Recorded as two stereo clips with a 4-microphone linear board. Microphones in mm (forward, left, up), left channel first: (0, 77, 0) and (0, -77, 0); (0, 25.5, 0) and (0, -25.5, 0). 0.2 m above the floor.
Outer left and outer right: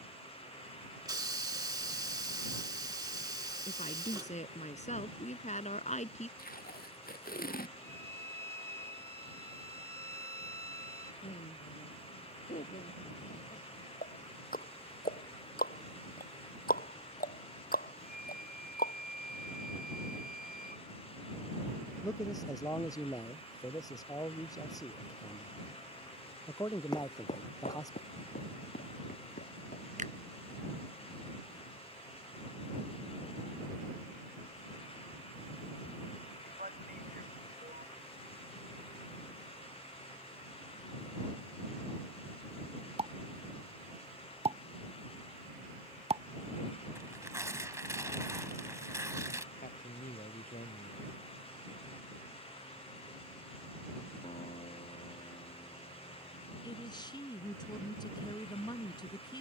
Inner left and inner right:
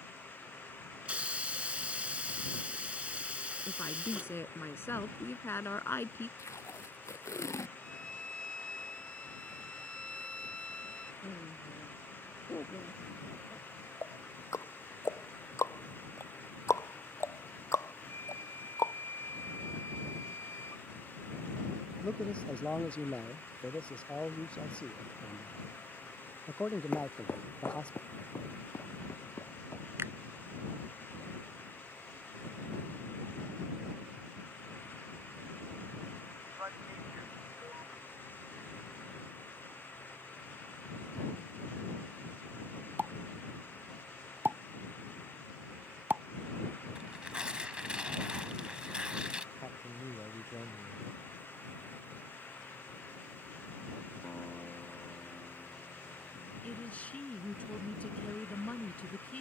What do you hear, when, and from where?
1.1 s a hiss: 25° right (ahead or behind)
3.7 s a woman speaking: 50° left (ahead or behind)
6.4 s tape being pulled: 75° left (ahead or behind)
7.8 s a violin: 20° left (ahead or behind)
11.2 s laughter: 65° left (ahead or behind)
14.0 s ticking: 70° left (ahead or behind)
18.0 s a flute: 65° left (ahead or behind)
22.0 s a man speaking: 25° left (ahead or behind)
26.9 s footsteps: 25° left (ahead or behind); by 29.9 s 85° left
30.0 s a finger snap: 55° right (ahead or behind)
36.5 s a man speaking: 60° right (ahead or behind)
43.0 s a pop: 45° right (ahead or behind)
47.0 s tearing paper: 20° right (ahead or behind)
49.5 s a man speaking: 65° left (ahead or behind)
54.2 s a guitar: 55° left (ahead or behind)
56.6 s a man speaking: 30° left (ahead or behind)